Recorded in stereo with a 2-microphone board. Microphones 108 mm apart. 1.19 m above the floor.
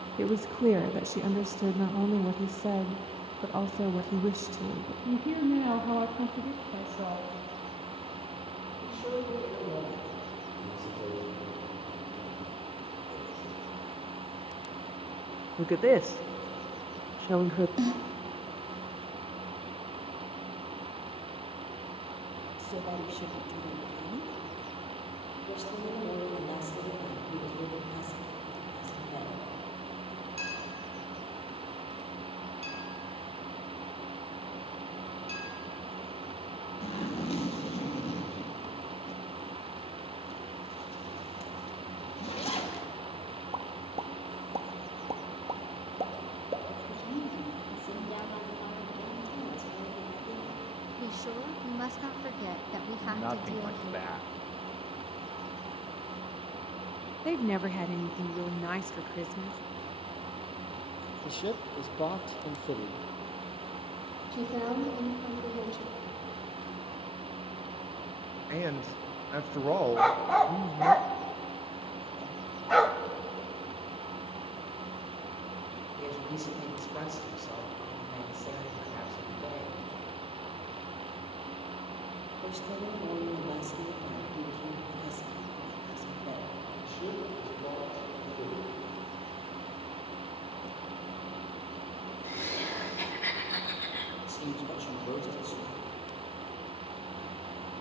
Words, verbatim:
It was clear that she understood not only what he said, but also what he wished to. You hear now how I contradict myself. Surely it was. Look at this. Showing her. So that he shouldn't do them again? Wish them in the morning and last thing at night, he was living passing passing bed. Sure, we must not forget that we have Nothing to deal like here. That. They've never had anything really nice for Christmas. The ship is bought and fitted. To found incomprehension. And, after all, we know... He has recently expressed himself on the Mangasarian crabs of the bay. First thing in the morning and last thing at night, he was living passing, passing bed. The ship is bought and fitted. Seems much engrossed in smoking.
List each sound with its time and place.
0.2 s a woman speaking: 25° right (ahead or behind), 0.6 m
5.0 s a woman speaking: 75° right (ahead or behind), 1.2 m
8.8 s a man speaking: 10° right (ahead or behind), 3.5 m
10.6 s a man speaking: 35° right (ahead or behind), 4 m
15.6 s a woman speaking: 20° right (ahead or behind), 0.6 m
17.8 s a snare drum: 40° right (ahead or behind), 1.8 m
22.6 s a woman speaking: 65° right (ahead or behind), 2 m
25.5 s a woman speaking: 65° left (ahead or behind), 4 m
30.4 s a clink: 75° right (ahead or behind), 6 m
36.8 s a zipper: 65° left (ahead or behind), 2.5 m
43.5 s a pop: 70° right (ahead or behind), 1.3 m
46.9 s a woman speaking: 60° left (ahead or behind), 3.5 m
51.0 s a woman speaking: 35° right (ahead or behind), 1.0 m
53.0 s a man speaking: 5° right (ahead or behind), 1.1 m
57.2 s a woman speaking: 10° left (ahead or behind), 0.5 m
61.2 s a man speaking: 50° left (ahead or behind), 0.9 m
64.3 s a woman speaking: 40° right (ahead or behind), 3 m
68.5 s a man speaking: 25° right (ahead or behind), 1.0 m
70.0 s a dog barking: centre (ahead or behind), 1.2 m
76.0 s a woman speaking: centre (ahead or behind), 4.5 m
82.4 s a woman speaking: 80° right, 3 m
86.8 s a man speaking: 60° left (ahead or behind), 5 m
92.2 s laughter: 20° left (ahead or behind), 3.5 m
94.2 s a man speaking: 75° left (ahead or behind), 3.5 m